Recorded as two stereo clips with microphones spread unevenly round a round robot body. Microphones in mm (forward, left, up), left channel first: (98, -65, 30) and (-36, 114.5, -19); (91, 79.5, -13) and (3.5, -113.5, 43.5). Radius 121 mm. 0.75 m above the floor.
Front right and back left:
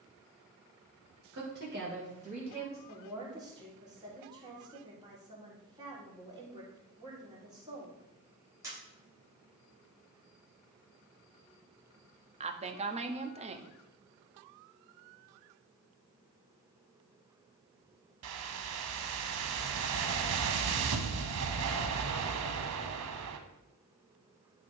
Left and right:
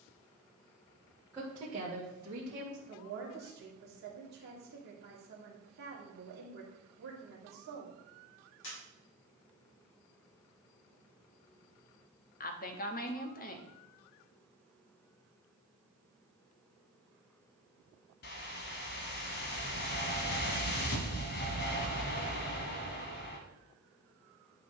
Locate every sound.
1.3 s a woman speaking: 160° left, 2.0 m; by 2.8 s 155° right, 3 m
2.9 s a woman speaking: 165° right, 2 m
8.6 s a camera shutter: 50° left, 3.5 m
12.4 s a woman speaking: 80° left, 1.0 m
18.2 s a whoosh: 120° left, 0.9 m